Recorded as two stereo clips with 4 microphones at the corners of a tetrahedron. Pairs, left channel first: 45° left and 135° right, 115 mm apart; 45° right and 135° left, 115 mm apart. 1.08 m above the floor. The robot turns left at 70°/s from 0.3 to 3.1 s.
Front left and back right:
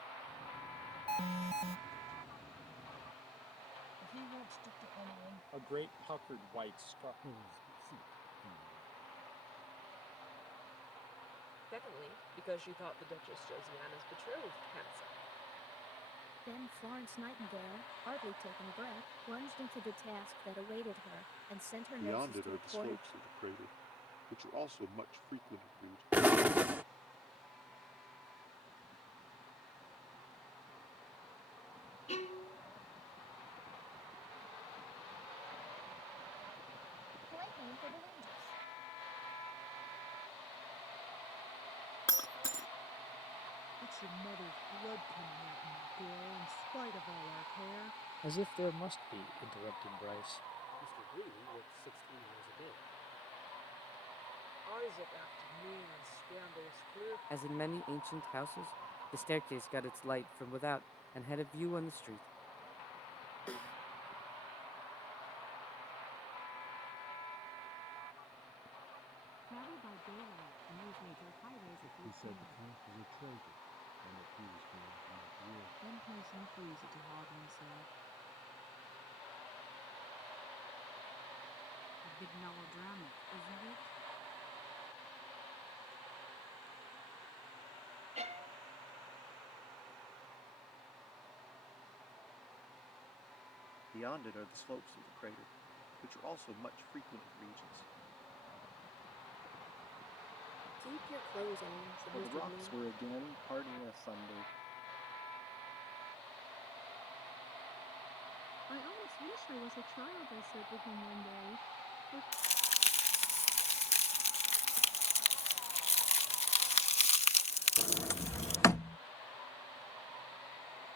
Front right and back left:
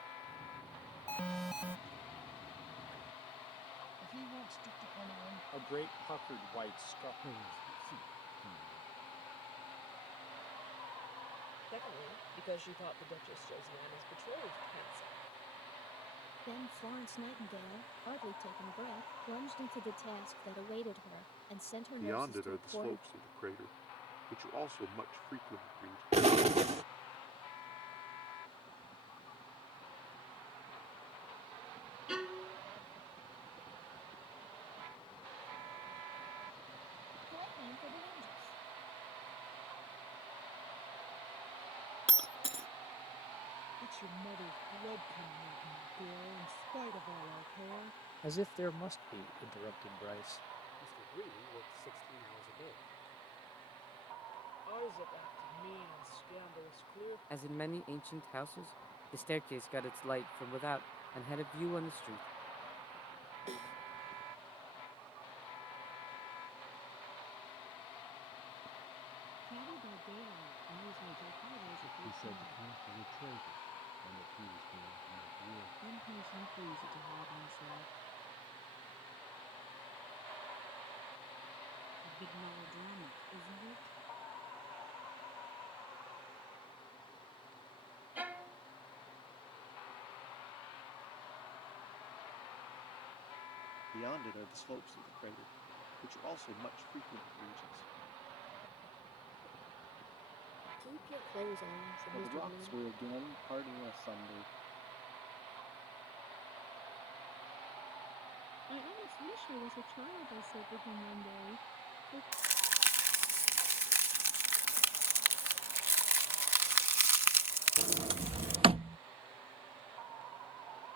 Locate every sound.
1.1 s an alarm: 110° right; by 1.8 s 160° right
4.0 s a woman speaking: 140° right
5.5 s a man speaking: 95° right
7.2 s a man speaking: 125° right
11.7 s a woman speaking: 40° right
16.5 s a woman speaking: 65° right
22.0 s a man speaking: 155° right
26.1 s an explosion: 150° left
32.1 s a violin: 50° left
37.3 s a woman speaking: 160° left
42.1 s breaking glass: 110° left
43.8 s a woman speaking: 110° left
48.2 s a man speaking: 10° left
50.8 s a man speaking: 10° left
54.7 s a woman speaking: 70° right
57.3 s a man speaking: straight ahead
63.5 s a snare drum: 120° left
69.5 s a woman speaking: 120° left
72.0 s a man speaking: 100° right
75.8 s a woman speaking: 170° left
82.0 s a woman speaking: 115° left
88.2 s a violin: 150° right
93.9 s a man speaking: 30° right
100.8 s a woman speaking: 115° left
102.1 s a man speaking: 105° left
108.7 s a woman speaking: 100° left
112.3 s a crack: 65° left
117.8 s a sliding door: 105° left